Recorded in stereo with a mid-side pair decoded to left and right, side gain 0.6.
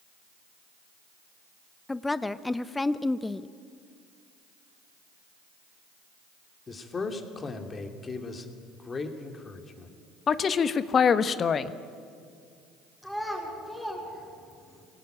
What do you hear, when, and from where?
1.9 s a woman speaking: 10° left, 0.6 m
6.7 s a man speaking: 25° left, 2.5 m
10.3 s a woman speaking: 35° left, 1.1 m
13.0 s a child speaking: straight ahead, 6.5 m